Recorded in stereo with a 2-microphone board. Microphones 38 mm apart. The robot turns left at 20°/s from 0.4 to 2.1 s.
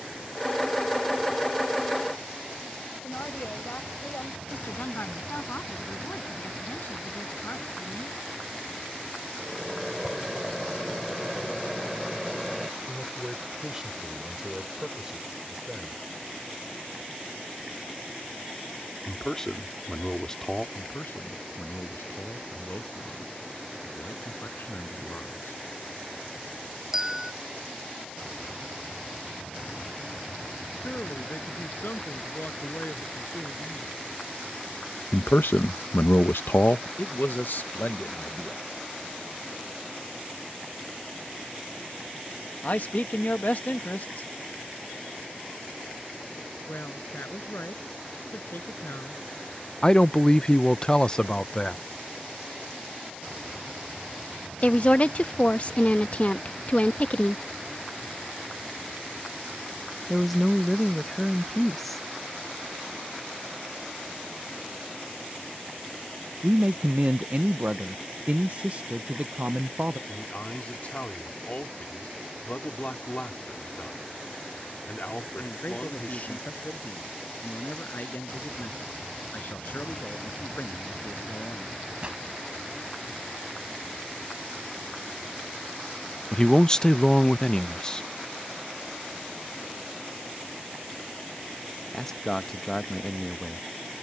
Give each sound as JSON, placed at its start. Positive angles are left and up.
{"t": 3.0, "sound": "a woman speaking", "side_deg": 60}
{"t": 4.5, "sound": "a woman speaking", "side_deg": 60}
{"t": 9.4, "sound": "a microwave", "side_deg": -5}
{"t": 12.8, "sound": "a man speaking", "side_deg": -15}
{"t": 19.1, "sound": "a man speaking", "side_deg": 20}
{"t": 20.8, "sound": "a man speaking", "side_deg": 80}
{"t": 26.9, "sound": "a bell", "side_deg": -10}
{"t": 30.8, "sound": "a man speaking", "side_deg": 55}
{"t": 35.1, "sound": "a man speaking", "side_deg": 75}
{"t": 37.0, "sound": "a man speaking", "side_deg": 60}
{"t": 42.6, "sound": "a man speaking", "side_deg": 50}
{"t": 46.7, "sound": "a woman speaking", "side_deg": 75}
{"t": 49.8, "sound": "a man speaking", "side_deg": 25}
{"t": 54.6, "sound": "a woman speaking", "side_deg": 40}
{"t": 60.1, "sound": "a woman speaking", "side_deg": 5}
{"t": 66.4, "sound": "a man speaking", "side_deg": -40}
{"t": 70.1, "sound": "a man speaking", "side_deg": 45}
{"t": 75.4, "sound": "a man speaking", "side_deg": 60}
{"t": 82.0, "sound": "a pop", "side_deg": -30}
{"t": 86.3, "sound": "a man speaking", "side_deg": 20}
{"t": 91.9, "sound": "a man speaking", "side_deg": 15}